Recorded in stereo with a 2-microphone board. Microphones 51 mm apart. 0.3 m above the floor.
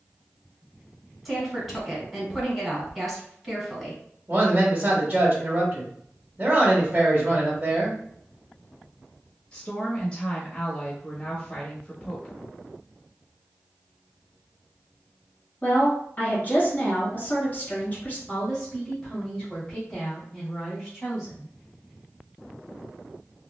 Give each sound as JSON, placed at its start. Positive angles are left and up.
{"t": 1.2, "sound": "a woman speaking", "side_deg": 0, "distance_m": 1.4}
{"t": 4.3, "sound": "a man speaking", "side_deg": -25, "distance_m": 0.9}
{"t": 9.5, "sound": "a woman speaking", "side_deg": 20, "distance_m": 0.9}
{"t": 15.6, "sound": "a woman speaking", "side_deg": 35, "distance_m": 1.6}
{"t": 18.3, "sound": "a woman speaking", "side_deg": 10, "distance_m": 1.5}